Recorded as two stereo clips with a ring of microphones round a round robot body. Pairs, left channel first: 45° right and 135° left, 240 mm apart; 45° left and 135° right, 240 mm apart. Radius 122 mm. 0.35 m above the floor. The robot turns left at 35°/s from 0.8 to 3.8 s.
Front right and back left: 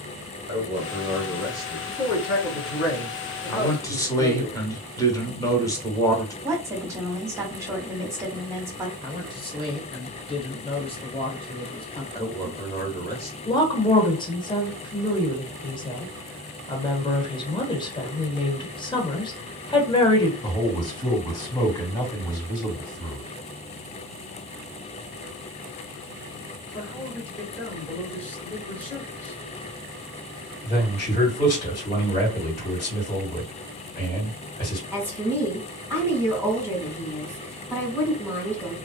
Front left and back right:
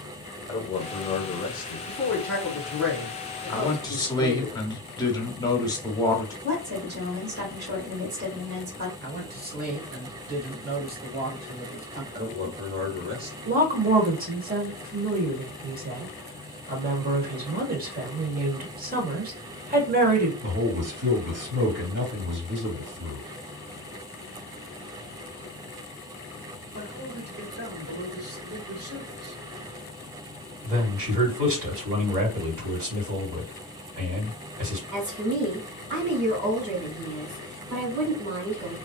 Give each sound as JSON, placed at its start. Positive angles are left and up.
{"t": 0.5, "sound": "a man speaking", "azimuth_deg": 80, "distance_m": 1.0}
{"t": 1.9, "sound": "a man speaking", "azimuth_deg": -25, "distance_m": 2.0}
{"t": 3.5, "sound": "a man speaking", "azimuth_deg": 15, "distance_m": 1.0}
{"t": 6.4, "sound": "a woman speaking", "azimuth_deg": -150, "distance_m": 1.5}
{"t": 9.0, "sound": "a man speaking", "azimuth_deg": -105, "distance_m": 1.4}
{"t": 12.1, "sound": "a man speaking", "azimuth_deg": -105, "distance_m": 1.9}
{"t": 13.4, "sound": "a woman speaking", "azimuth_deg": -105, "distance_m": 1.0}
{"t": 20.4, "sound": "a man speaking", "azimuth_deg": -115, "distance_m": 2.0}
{"t": 26.7, "sound": "a man speaking", "azimuth_deg": -125, "distance_m": 1.7}
{"t": 30.6, "sound": "a man speaking", "azimuth_deg": -100, "distance_m": 2.0}
{"t": 34.9, "sound": "a woman speaking", "azimuth_deg": -150, "distance_m": 2.0}